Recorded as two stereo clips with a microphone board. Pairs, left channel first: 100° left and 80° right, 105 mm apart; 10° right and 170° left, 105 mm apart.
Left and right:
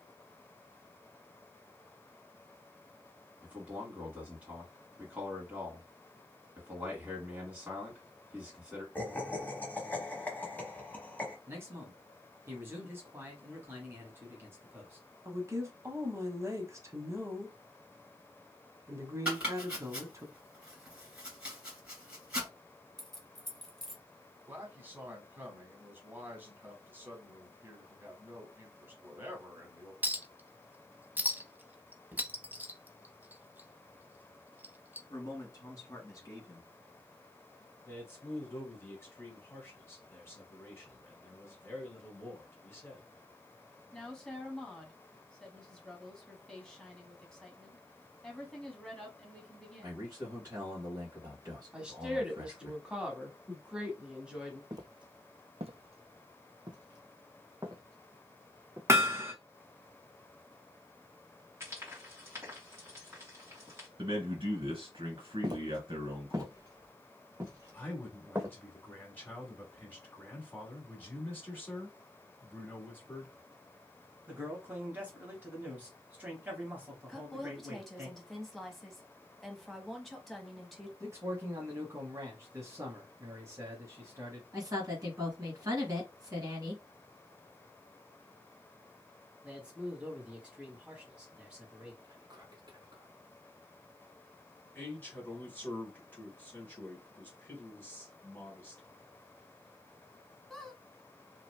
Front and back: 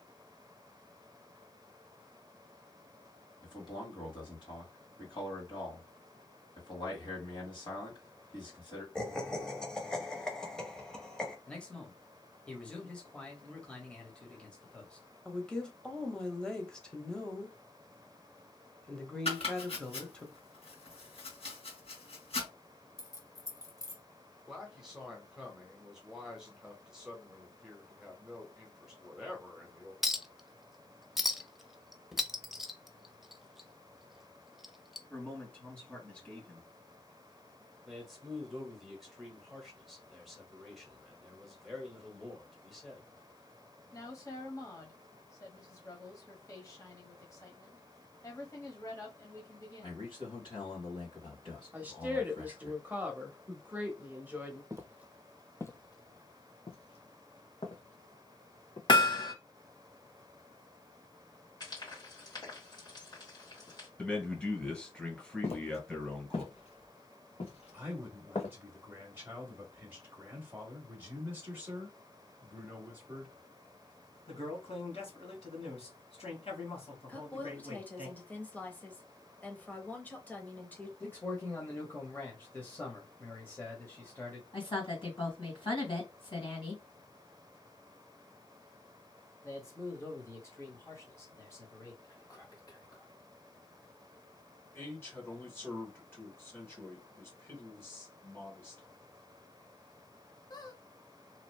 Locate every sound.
3.4 s a man speaking: 10° right, 2.5 m
8.9 s laughter: 60° left, 0.9 m
11.5 s a man speaking: 70° right, 1.2 m
15.2 s a woman speaking: 85° right, 1.1 m
19.2 s chopping: 5° right, 2.5 m
23.0 s keys jangling: 15° left, 0.8 m
24.5 s a man speaking: 110° right, 1.1 m
30.0 s a clink: 100° right, 0.5 m
35.1 s a man speaking: 55° left, 2 m
37.9 s a man speaking: 75° left, 1.5 m
43.9 s a woman speaking: 20° left, 1.3 m
49.8 s a man speaking: 25° right, 2.5 m
51.7 s a woman speaking: 140° right, 0.9 m
54.7 s footsteps: 130° right, 0.7 m; by 58.8 s 15° right, 2.0 m
58.9 s hammering: 25° right, 1.3 m
61.6 s frying: 30° right, 2 m
64.0 s a man speaking: 85° right, 2 m
65.4 s footsteps: 30° right, 0.9 m; by 68.5 s 15° right, 2.5 m
67.7 s a man speaking: 130° left, 1.0 m
74.3 s a man speaking: 5° right, 2.5 m
77.1 s a woman speaking: 15° left, 1.0 m
81.0 s a man speaking: 60° right, 1.1 m
84.5 s a woman speaking: 30° right, 2.5 m
89.4 s a man speaking: 10° right, 1.6 m
92.0 s whispering: 50° right, 2 m
94.8 s a man speaking: 40° left, 1.9 m
100.5 s a squeak: 15° left, 0.8 m